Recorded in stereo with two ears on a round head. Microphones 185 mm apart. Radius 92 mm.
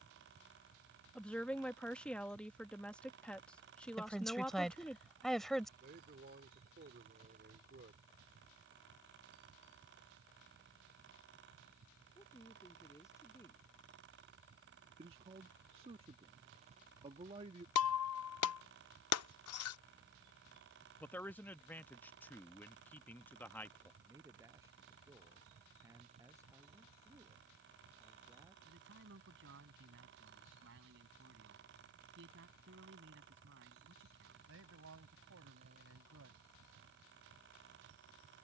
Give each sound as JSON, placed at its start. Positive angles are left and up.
{"t": 1.1, "sound": "a woman speaking", "side_deg": 5}
{"t": 4.0, "sound": "a woman speaking", "side_deg": 5}
{"t": 5.8, "sound": "a man speaking", "side_deg": -45}
{"t": 12.2, "sound": "a woman speaking", "side_deg": 15}
{"t": 15.0, "sound": "a man speaking", "side_deg": -30}
{"t": 17.8, "sound": "breaking glass", "side_deg": 80}
{"t": 21.0, "sound": "a man speaking", "side_deg": 10}
{"t": 24.0, "sound": "a man speaking", "side_deg": -15}
{"t": 28.6, "sound": "a man speaking", "side_deg": -60}
{"t": 34.5, "sound": "a man speaking", "side_deg": -75}